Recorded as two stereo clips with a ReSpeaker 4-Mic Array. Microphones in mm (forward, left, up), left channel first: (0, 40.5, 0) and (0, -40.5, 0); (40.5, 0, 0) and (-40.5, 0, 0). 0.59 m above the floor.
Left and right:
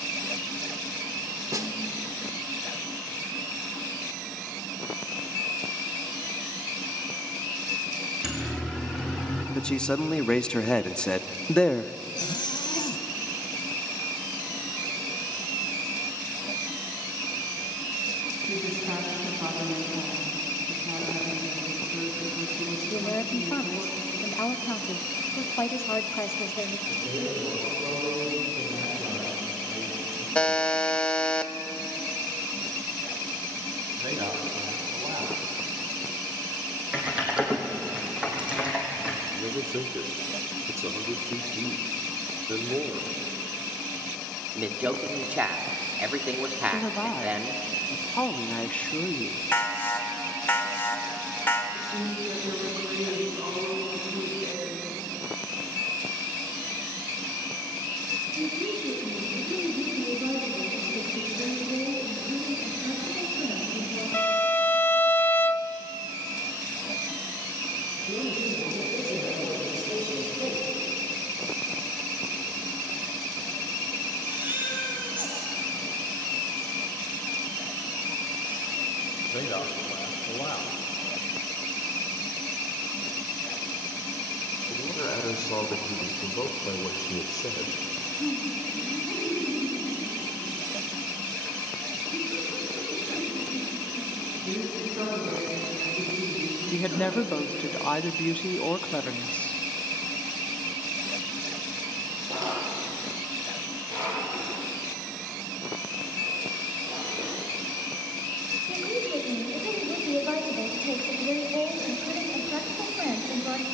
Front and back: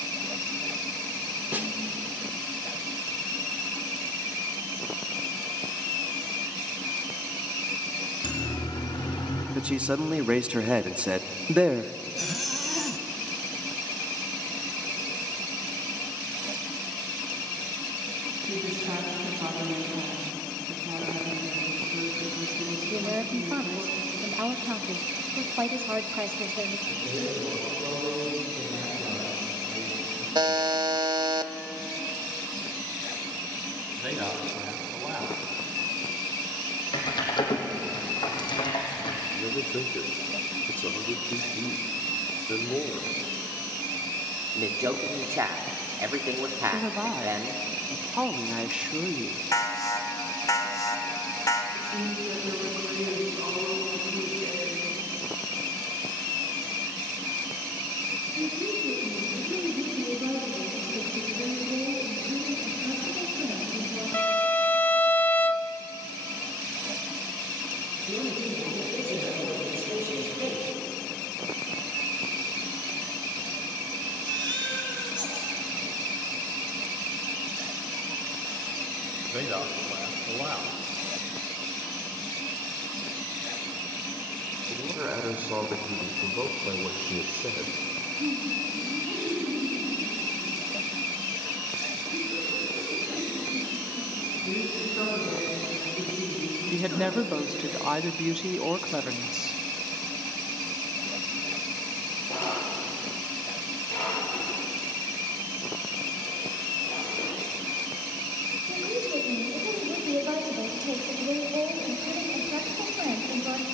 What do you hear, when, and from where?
1.5 s a snare drum: 115° right, 1.4 m
8.2 s a siren: 5° right, 6 m; by 9.4 s straight ahead, 6 m
9.6 s a man speaking: 145° left, 0.6 m
12.2 s a zipper: 90° left, 1.3 m
18.4 s a woman speaking: 140° right, 5.5 m
22.9 s a woman speaking: 130° left, 1.0 m
26.9 s a man speaking: 140° right, 9 m
30.4 s a buzzer: 165° left, 0.8 m
34.0 s a man speaking: 105° right, 3.5 m
36.9 s typing on a keyboard: 15° right, 4.5 m
39.3 s a man speaking: 55° right, 1.7 m
44.5 s a man speaking: 150° right, 1.6 m
46.6 s a woman speaking: 125° left, 0.7 m
49.5 s an alarm: 30° left, 3 m
51.7 s a woman speaking: 125° right, 7 m
58.4 s a woman speaking: 135° right, 7 m
64.1 s a violin: 50° left, 0.8 m
68.1 s a man speaking: 120° right, 8 m
74.2 s a baby crying: 155° right, 7 m
79.3 s a man speaking: 110° left, 2.5 m
84.7 s a man speaking: 115° left, 1.9 m
88.2 s laughter: 175° right, 4.5 m
94.4 s a man speaking: 75° right, 7 m
96.7 s a woman speaking: 120° left, 0.6 m
102.3 s a drawer: 55° right, 8 m
108.7 s a woman speaking: 160° right, 3 m